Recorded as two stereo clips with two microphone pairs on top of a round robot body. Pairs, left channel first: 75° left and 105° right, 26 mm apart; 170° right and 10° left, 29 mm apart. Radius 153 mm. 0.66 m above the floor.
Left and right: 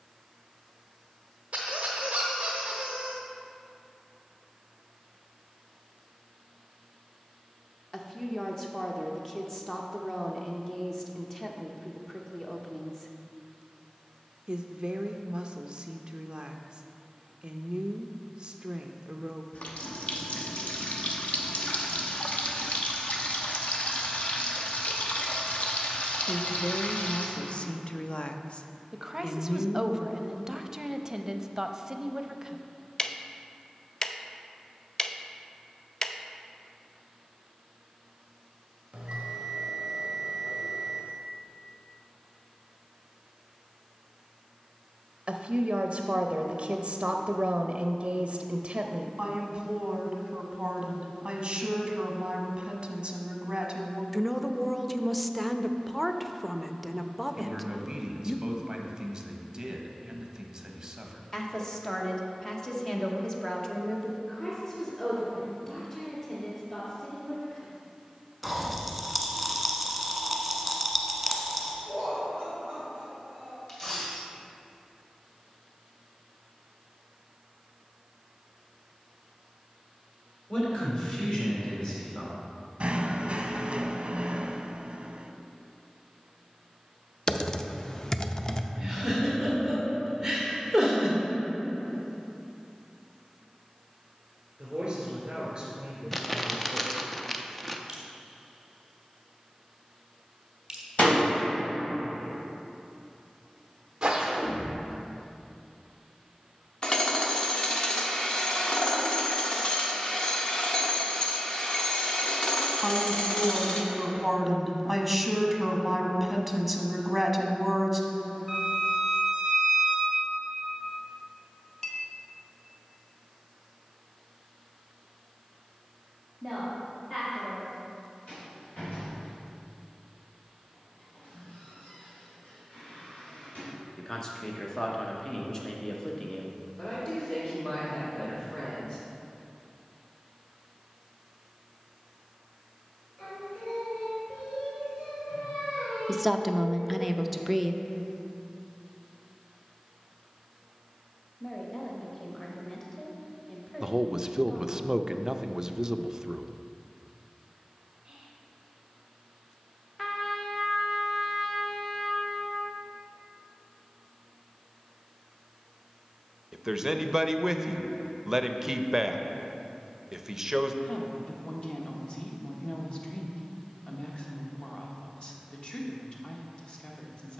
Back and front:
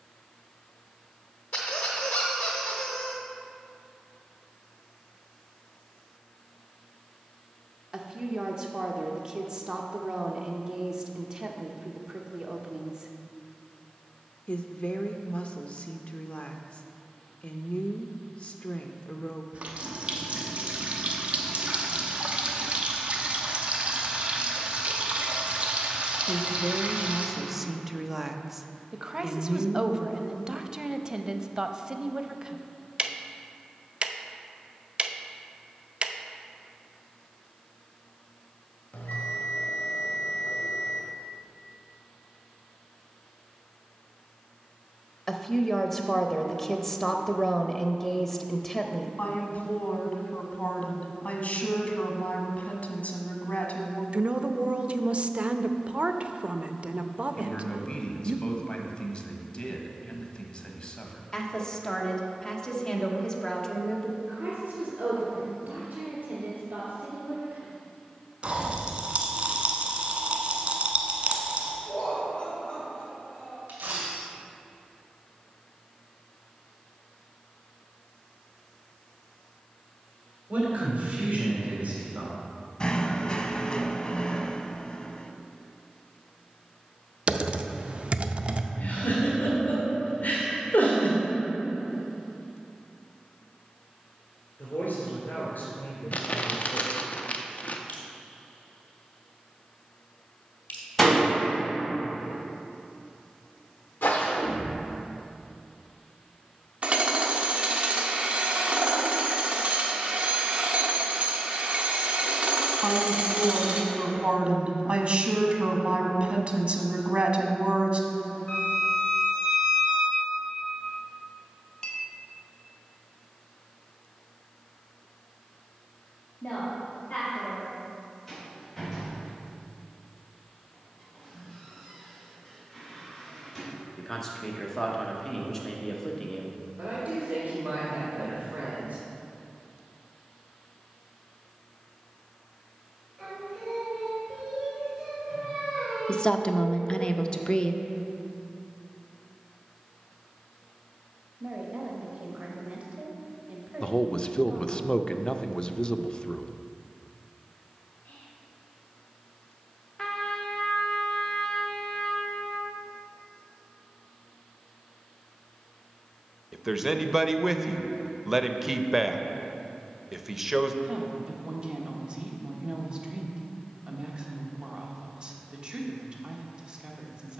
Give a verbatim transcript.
A few yards farther, the kids stopped the roan and gazed intently through the prickly openings. His very muscles seemed to relax, and new strength arose. His very muscles seemed to relax. The crisis was over, and the doctor and attendants thought Sydney would recover. A few yards farther, the kids stopped the roan and gazed intently. I implored her pardon. I assured her of my repentance and regret. To know the world, you must stand apart from it and above it. You were in obedience, you... both by the things that you did and the things that you suffered. Athos started, passed his hand over his brow to remove the... The crisis was over, and the doctor and attendants thought Sydney would recover. What confusion it is, he thought. The voices without explained this at first. I implored her pardon. I assured her of my repentance and regret in words. No, afterward. You concentrate your thought on a pain which may be afflicting you. But I do think he might have better friends. He stopped a moment, unable to breathe. Mary Ellen became argumentative. The hole was filled with smoke and nothing was visible through. If there's anybody with you, let him keep back. If he shows... No, if one can't always eat, one can always drink. A maxim of morals, the truth of which I have discovered since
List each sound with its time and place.
1.5 s a squeak: 155° right, 0.6 m
7.9 s a woman speaking: 5° left, 0.8 m
14.5 s a woman speaking: 145° right, 0.6 m
19.5 s a running tap: 45° left, 1.0 m
26.3 s a woman speaking: 75° left, 0.7 m
28.9 s a woman speaking: 45° right, 0.7 m
33.0 s ticking: 20° left, 0.7 m
38.9 s a bell: 160° right, 1.1 m
45.3 s a woman speaking: 85° right, 0.6 m
49.2 s a woman speaking: 145° right, 1.3 m
54.1 s a woman speaking: 15° right, 0.7 m
57.4 s a man speaking: 145° right, 1.3 m
61.3 s a woman speaking: 135° left, 1.2 m
64.2 s a woman speaking: straight ahead, 2.5 m
68.4 s a pop: 15° right, 1.4 m
71.8 s laughter: 140° left, 2.5 m
73.7 s a dropped coin: 15° left, 2.0 m
80.5 s a man speaking: 35° left, 3 m
82.8 s knocking: 115° right, 0.9 m
87.3 s typing on a keyboard: 15° left, 0.7 m
88.8 s a giggle: 175° left, 2.0 m
94.6 s a man speaking: 160° right, 3 m
96.1 s crumpling: 160° left, 0.7 m
97.9 s dripping: straight behind, 1.0 m
101.0 s a door slam: 110° left, 3 m
104.0 s a whoosh: 165° right, 0.7 m
106.8 s hammering: 30° left, 1.2 m
112.8 s a woman speaking: 15° right, 1.2 m
118.5 s a violin: 155° left, 1.3 m
121.8 s a clink: 135° left, 1.0 m
126.4 s a woman speaking: 150° left, 1.8 m
128.3 s a rattle: 110° left, 3 m
134.0 s a man speaking: 120° left, 0.9 m
136.8 s a woman speaking: 30° left, 2.5 m
143.2 s singing: 95° left, 3 m
146.1 s a woman speaking: straight behind, 0.7 m
151.4 s a woman speaking: 5° left, 1.3 m
153.8 s a man speaking: 130° right, 0.5 m
158.1 s whispering: 160° right, 2.5 m
160.0 s a trumpet: 145° left, 1.1 m
166.5 s a man speaking: 50° right, 0.7 m
170.8 s a woman speaking: 40° left, 1.4 m